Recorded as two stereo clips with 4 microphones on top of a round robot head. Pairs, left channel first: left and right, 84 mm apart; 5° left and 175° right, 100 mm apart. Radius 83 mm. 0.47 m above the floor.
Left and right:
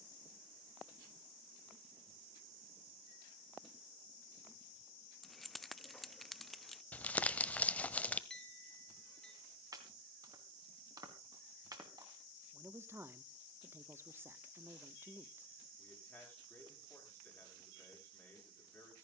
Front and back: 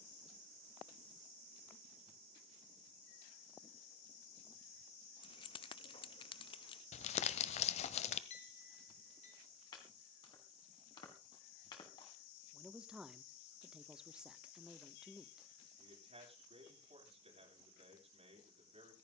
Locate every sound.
5.2 s keys jangling: straight ahead, 0.6 m
6.9 s crumpling: 15° left, 0.7 m
8.3 s a clink: 5° left, 3 m
9.7 s chopping: 45° right, 2 m
12.5 s a man speaking: 100° right, 0.8 m
15.8 s a man speaking: 165° left, 7.5 m